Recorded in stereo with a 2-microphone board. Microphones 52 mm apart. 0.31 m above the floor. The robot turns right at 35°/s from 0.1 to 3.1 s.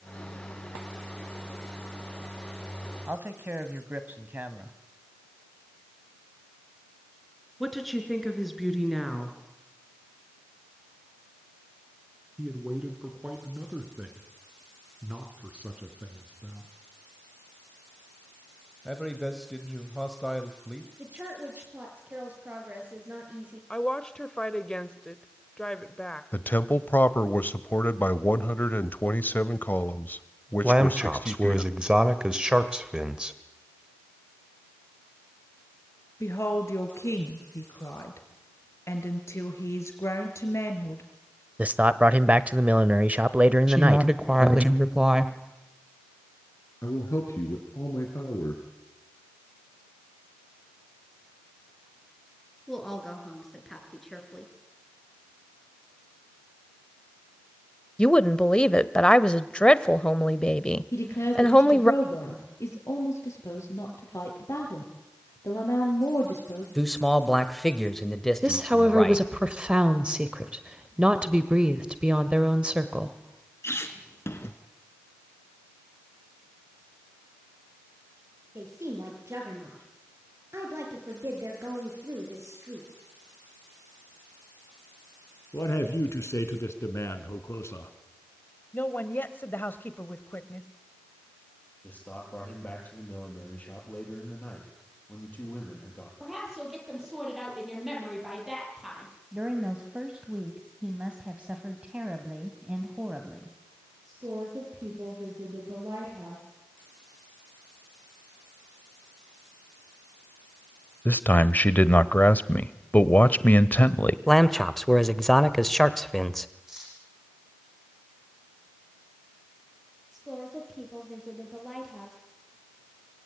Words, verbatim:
I'll take care of your grips and camera. What did you think of his beauty now? He had waited for quite another thing, not for such a thing as that. Every vestige of hostile fleet? The chart which plots Carol's progress is not easy. I watched her fight against it, drive it back. The temple proper was supported by one hundred twenty-seven columns, which lamb were chops were as exotic as shark's fins. Behold your king, he cried, and until he is grown to manhood. This thought brought him back to the millinery shop later in the night. She nodded quietly in reply. I will help you with all my power. We'll all go home, said Patsy cheerfully. You wouldn't believe it, but I was a dreadful homely baby. He declares and homely Rogan is almost disposed not to fight battle, though a man more disposed. Two small black figures in the distance. This, however, right. was a profound secret, not to be breathed beyond their own circle. They seem like juggernauts. I'd like to forbid their going through this street. What have you to say to this demand, Hokosa? No one yet, said the housekeeper with quickness. This thought brought him back to the millinery shop later in the night, when the two women had gone. Perhaps you'll get them sorted out in your memory by that time. During those first weeks, he must have suffered terribly and horribly. Scores of people visited the lighthouse. This time she did not grasp me, but watched me intently. Lamb chops were as exotic as shark's fins. Scores of people visited the lighthouse.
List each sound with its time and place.
3.1 s a man speaking: 35° right (ahead or behind), 2.5 m
7.6 s a woman speaking: centre (ahead or behind), 4 m
12.4 s a man speaking: 20° right (ahead or behind), 4 m
18.9 s a man speaking: 10° left (ahead or behind), 1.7 m
21.0 s a woman speaking: 35° right (ahead or behind), 7 m
23.7 s a woman speaking: 15° left (ahead or behind), 1.3 m
26.3 s a man speaking: 40° left (ahead or behind), 1.2 m
30.6 s a man speaking: 15° right (ahead or behind), 1.6 m
36.2 s a woman speaking: 60° left (ahead or behind), 5 m
41.6 s a man speaking: 30° right (ahead or behind), 0.9 m
43.7 s a woman speaking: 15° right (ahead or behind), 1.1 m
46.8 s a man speaking: 65° left (ahead or behind), 4 m
52.7 s a woman speaking: 5° left (ahead or behind), 5.5 m
58.0 s a woman speaking: 20° left (ahead or behind), 1.0 m
60.9 s a woman speaking: 65° left (ahead or behind), 7 m
66.8 s a man speaking: 10° left (ahead or behind), 1.4 m
68.4 s a woman speaking: 20° right (ahead or behind), 1.6 m
73.6 s a squeak: 55° left (ahead or behind), 2.5 m
78.5 s a woman speaking: 65° right (ahead or behind), 7.5 m
85.5 s a man speaking: 60° left (ahead or behind), 3 m
88.7 s a woman speaking: 40° left (ahead or behind), 1.8 m
91.8 s a man speaking: 30° left (ahead or behind), 8 m
96.2 s a woman speaking: 5° right (ahead or behind), 10 m
99.3 s a woman speaking: 25° right (ahead or behind), 2.5 m
104.0 s a woman speaking: 75° right (ahead or behind), 7 m
111.0 s a man speaking: 35° left (ahead or behind), 1.1 m
114.3 s a man speaking: 5° left (ahead or behind), 1.1 m
116.7 s cutlery clinking: 10° right (ahead or behind), 8.5 m
120.1 s a woman speaking: 5° right (ahead or behind), 7 m